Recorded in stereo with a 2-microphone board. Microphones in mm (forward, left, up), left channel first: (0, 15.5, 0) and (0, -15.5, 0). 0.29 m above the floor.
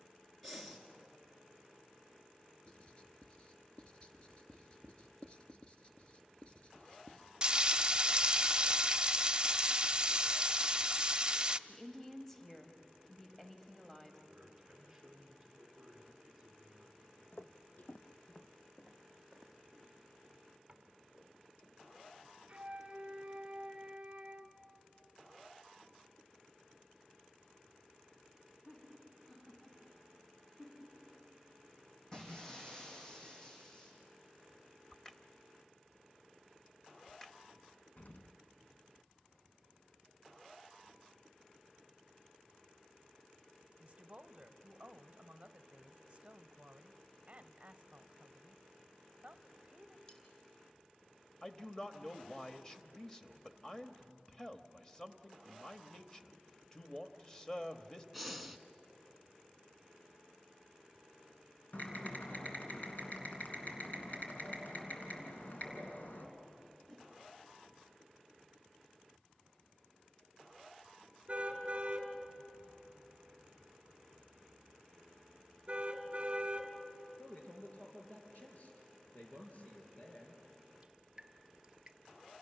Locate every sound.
0.4 s breathing: 5° left (ahead or behind), 2.5 m
2.7 s writing: 40° left (ahead or behind), 1.0 m
7.4 s frying: 30° right (ahead or behind), 0.6 m
11.7 s a woman speaking: 15° left (ahead or behind), 1.6 m
14.3 s a man speaking: 5° right (ahead or behind), 4.5 m
17.3 s footsteps: 60° left (ahead or behind), 0.9 m; by 22.3 s 15° right (ahead or behind), 5 m
22.5 s a flute: 30° right (ahead or behind), 1.4 m
28.6 s laughter: 35° left (ahead or behind), 3 m
32.1 s breaking glass: 25° left (ahead or behind), 6.5 m
34.9 s a crack: 15° left (ahead or behind), 0.8 m
38.0 s an explosion: 70° left (ahead or behind), 1.3 m
43.8 s a woman speaking: 35° right (ahead or behind), 1.0 m
50.1 s cutlery clinking: 25° left (ahead or behind), 2.5 m
51.4 s a man speaking: 20° left (ahead or behind), 1.0 m
58.1 s breathing: centre (ahead or behind), 1.0 m
61.7 s typing on a keyboard: 60° left (ahead or behind), 3 m
66.9 s a whoosh: 15° left (ahead or behind), 1.4 m
71.3 s a car horn: 35° right (ahead or behind), 2 m
77.2 s a man speaking: 50° left (ahead or behind), 4 m
80.8 s dripping: 20° right (ahead or behind), 1.0 m